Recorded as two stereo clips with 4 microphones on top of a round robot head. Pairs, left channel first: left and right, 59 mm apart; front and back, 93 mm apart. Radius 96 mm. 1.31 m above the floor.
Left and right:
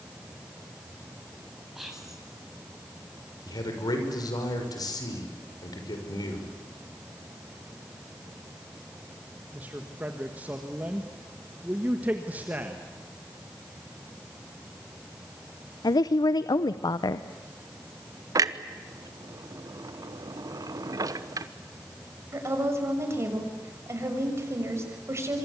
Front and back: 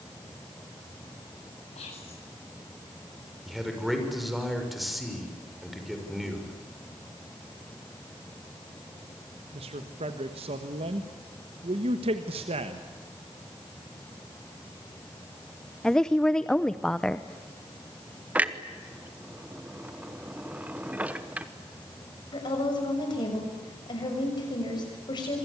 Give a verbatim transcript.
He had a great desire to see and to get new. Mister Frederick Sutherland, will you take the stand? As if he were the only father. Her elbows were on the table, and her lean fingers were shaking.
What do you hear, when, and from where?
1.8 s whispering: 5° right, 8.5 m
3.5 s a man speaking: 90° left, 6 m
9.5 s a man speaking: 160° right, 1.4 m
15.8 s a woman speaking: 85° left, 0.7 m
18.4 s a clunk: 105° right, 1.1 m
22.3 s a woman speaking: 50° right, 7 m